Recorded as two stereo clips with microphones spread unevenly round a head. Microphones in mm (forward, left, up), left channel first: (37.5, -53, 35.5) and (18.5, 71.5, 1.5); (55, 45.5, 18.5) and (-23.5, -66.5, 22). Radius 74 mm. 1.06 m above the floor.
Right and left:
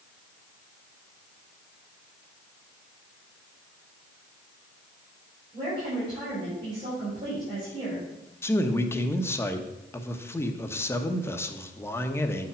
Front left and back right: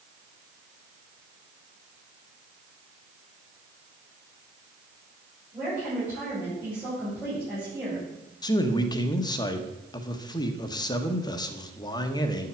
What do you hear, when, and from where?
5.5 s a woman speaking: 155° left, 6 m
8.4 s a man speaking: 5° right, 1.1 m